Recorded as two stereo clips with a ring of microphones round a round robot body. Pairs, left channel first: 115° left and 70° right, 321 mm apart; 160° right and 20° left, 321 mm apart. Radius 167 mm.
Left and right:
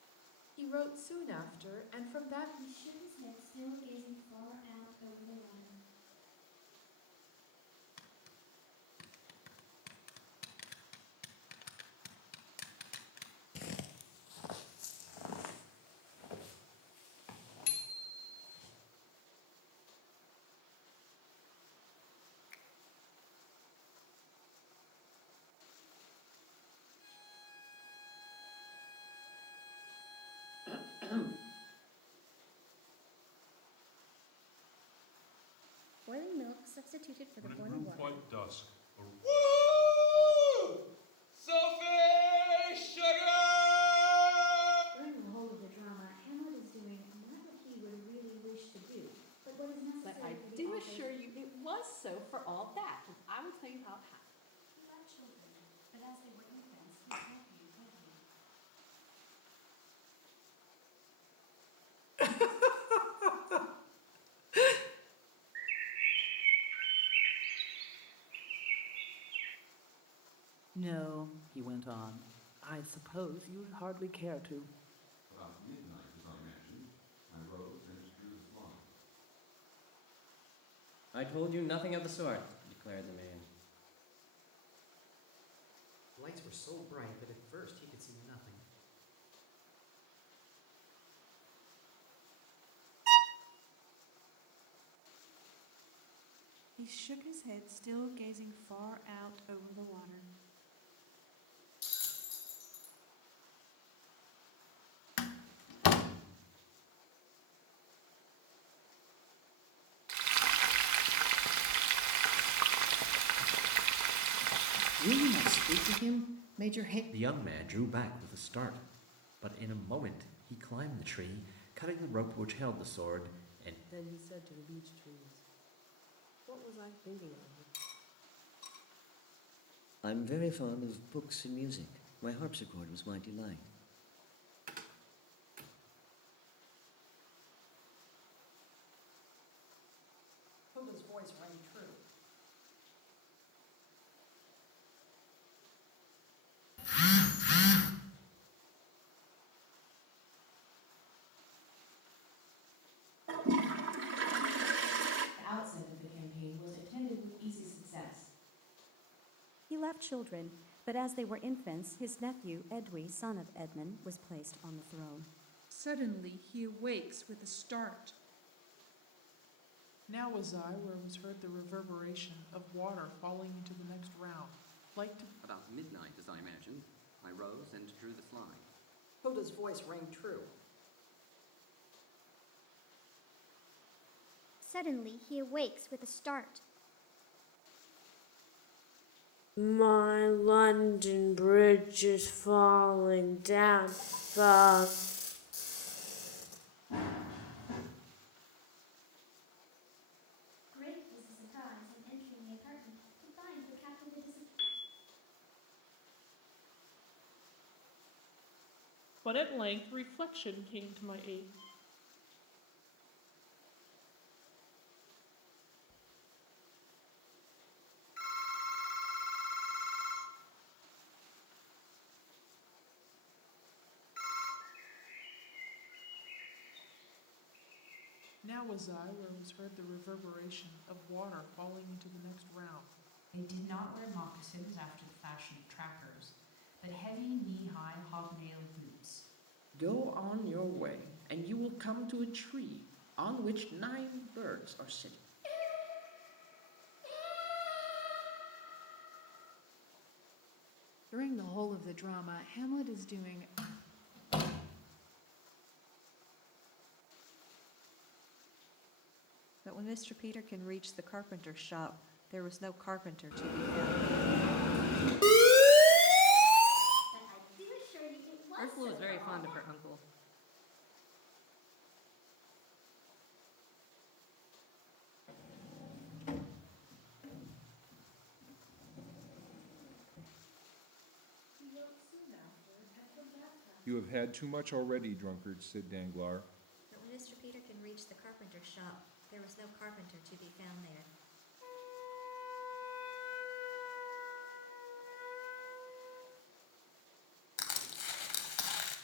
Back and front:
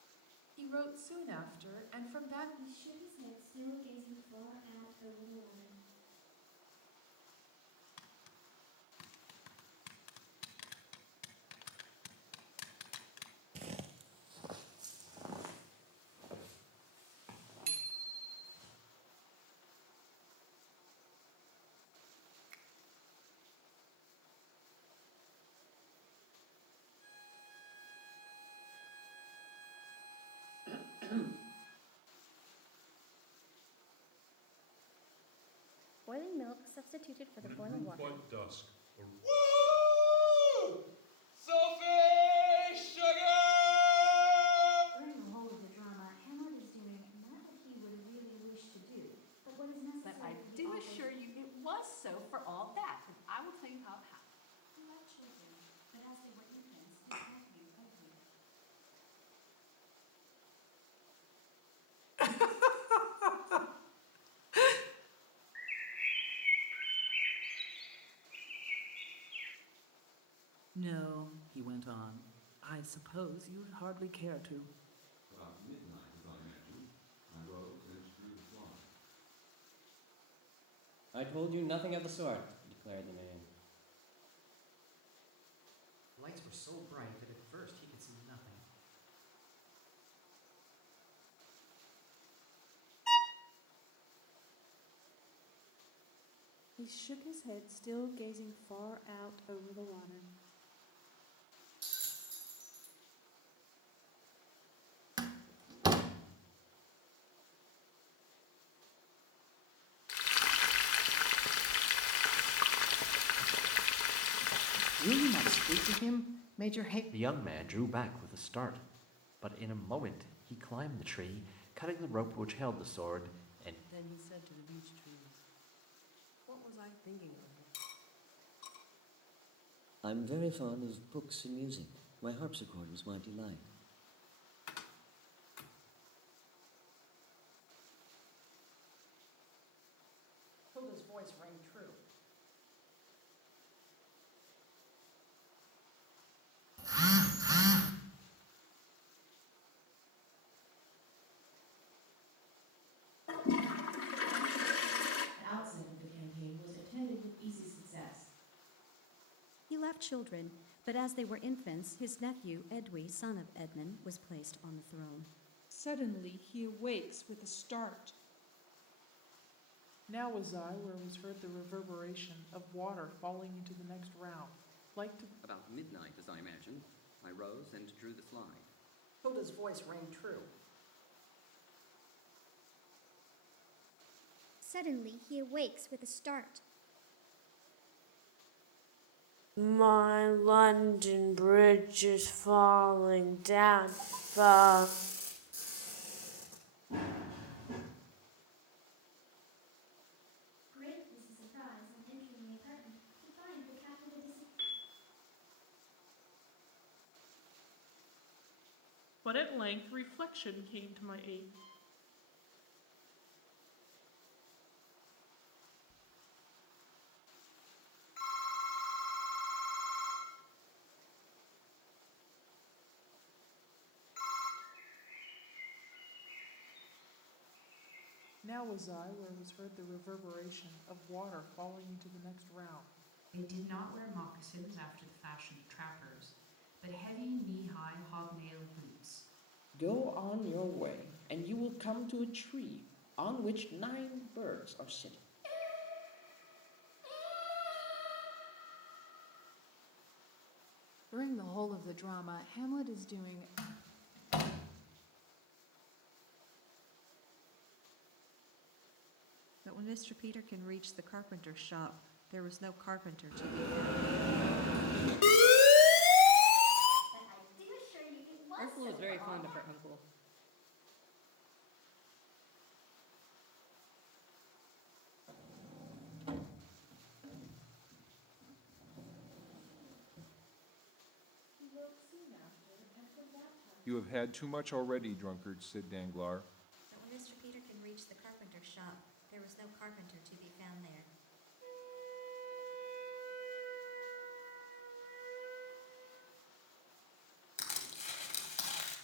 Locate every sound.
0.6 s a woman speaking: 65° left, 2.0 m
2.6 s a woman speaking: 70° left, 9 m
8.0 s tapping: 175° left, 1.3 m
13.6 s footsteps: 65° left, 0.6 m; by 18.7 s 105° left, 6 m
17.7 s a bicycle bell: 85° left, 2.5 m
22.5 s a finger snap: 55° left, 1.6 m
27.0 s a violin: 90° left, 3.5 m
30.7 s a cough: 15° left, 0.7 m
36.1 s a woman speaking: 75° right, 1.1 m
37.4 s a man speaking: 80° left, 2.5 m
39.2 s a shout: 170° left, 4.5 m
44.9 s a woman speaking: 175° left, 2.5 m
50.0 s a woman speaking: 175° right, 1.8 m
54.8 s a woman speaking: 155° left, 6 m
57.1 s a thud: 85° left, 6 m
62.2 s a giggle: straight behind, 1.4 m
65.5 s a bird: 70° right, 0.8 m
70.8 s a man speaking: 15° left, 0.9 m
75.3 s a man speaking: 95° left, 6 m
81.1 s a man speaking: 85° left, 1.3 m
86.2 s a man speaking: 65° left, 2 m
93.1 s a violin: 70° right, 0.5 m
96.8 s a woman speaking: 80° right, 1.1 m
101.8 s a bell: 80° left, 3.5 m
105.2 s a door slam: 100° left, 1.2 m
110.1 s frying: 110° right, 0.8 m
115.0 s a man speaking: 75° right, 1.1 m
117.1 s a man speaking: 60° right, 1.2 m
123.9 s a woman speaking: 170° right, 1.7 m
127.7 s cutlery clinking: 175° left, 1.6 m
130.0 s a man speaking: 80° left, 1.0 m
134.7 s a cupboard door: 130° right, 1.3 m
140.8 s a woman speaking: 110° left, 4 m
146.8 s a phone buzzing: 95° left, 1.3 m
153.3 s a toilet flushing: 115° right, 1.7 m
155.4 s a woman speaking: 85° left, 4 m
159.7 s a woman speaking: 145° right, 0.6 m
165.7 s a woman speaking: 100° right, 1.0 m
170.1 s a woman speaking: 120° left, 1.6 m
175.4 s a man speaking: 110° right, 1.3 m
179.2 s a woman speaking: 70° left, 1.9 m
184.6 s a woman speaking: 30° left, 0.6 m
189.6 s singing: 50° left, 0.6 m
193.9 s crushing: 105° left, 9.5 m
196.9 s running footsteps: 95° left, 9 m
200.7 s a woman speaking: 85° left, 4 m
204.6 s a piano: 105° left, 5 m
209.2 s a woman speaking: 175° left, 1.3 m
211.5 s a violin: 100° left, 8 m
215.9 s a squeak: 160° right, 3 m
218.2 s a phone ringing: 170° left, 4 m
224.6 s a bird: 125° left, 4 m
228.4 s a woman speaking: 125° left, 1.7 m
233.3 s a woman speaking: 70° left, 4 m
239.7 s a man speaking: 95° right, 1.2 m
245.4 s singing: straight behind, 4 m
251.1 s a woman speaking: 140° left, 1.1 m
253.6 s a door slam: 170° right, 2.5 m
259.6 s a woman speaking: 25° left, 0.7 m
263.3 s a bell: 75° left, 5 m
265.2 s a siren: 170° right, 2.5 m; by 267.0 s 140° right, 1.7 m
267.1 s a woman speaking: 175° left, 4.5 m
268.6 s a man speaking: 80° left, 1.3 m
275.3 s a sliding door: 75° left, 1.2 m
281.6 s a woman speaking: 95° left, 10 m
283.9 s a man speaking: 70° right, 0.6 m
286.9 s a woman speaking: 50° left, 2 m
291.6 s a flute: 85° left, 1.2 m
297.6 s crushing: 130° left, 2.5 m